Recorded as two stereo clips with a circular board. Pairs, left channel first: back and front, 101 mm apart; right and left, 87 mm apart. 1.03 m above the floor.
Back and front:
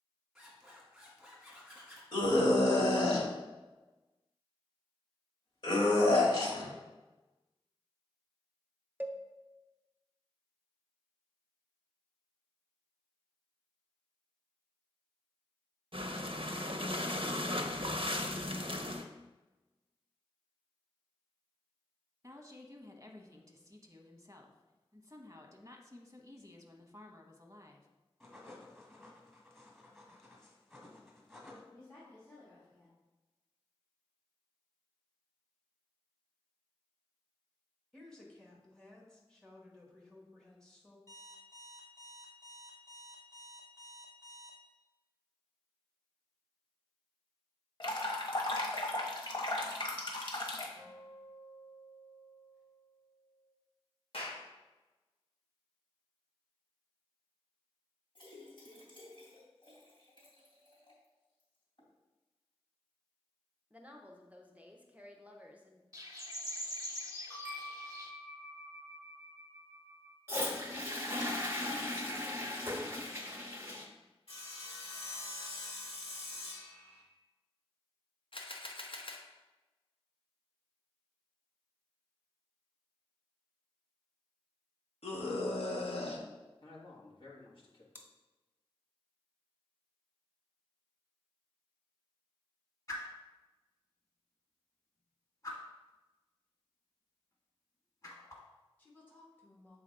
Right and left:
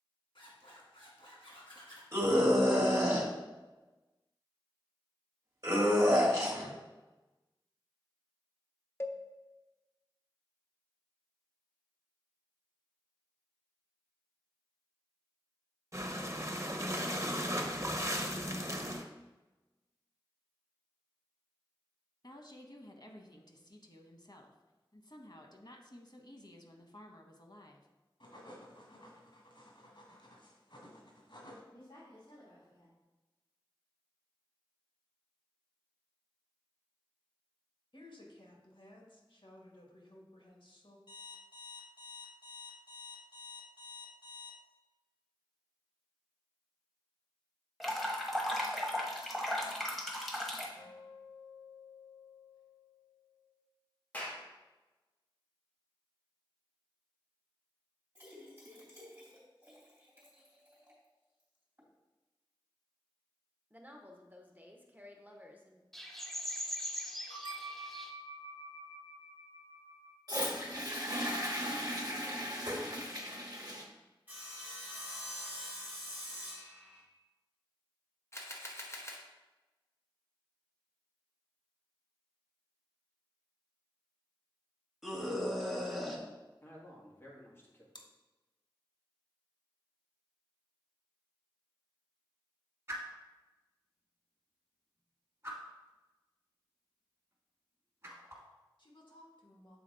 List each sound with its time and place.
0.3 s a zipper: 85° right, 1.7 m
2.1 s a scream: 140° left, 2.0 m
9.0 s a cowbell: 60° right, 0.5 m
15.9 s breathing: 30° left, 0.6 m
22.2 s a woman speaking: 60° right, 0.8 m
28.2 s writing: 90° right, 1.8 m
31.7 s a woman speaking: 115° right, 1.5 m
37.9 s a woman speaking: 95° right, 1.3 m
41.1 s an alarm clock: 120° right, 1.5 m
47.8 s dripping: straight behind, 1.2 m
50.8 s a guitar: 85° right, 1.7 m
54.1 s a clap: 165° right, 1.7 m
58.1 s a splash: 150° left, 3 m
63.7 s a woman speaking: 55° left, 0.7 m
65.9 s a bird: 5° right, 0.8 m
67.3 s a bell: 90° right, 2.5 m
70.3 s a toilet flushing: 60° left, 0.9 m
74.3 s sawing: 155° left, 2.0 m
78.3 s a camera shutter: 150° right, 0.8 m
85.0 s a scream: 175° left, 1.4 m
86.6 s a man speaking: 155° right, 1.7 m
88.0 s chewing: 65° right, 0.7 m
92.9 s a whoosh: 140° left, 1.4 m
98.8 s a woman speaking: 110° right, 1.4 m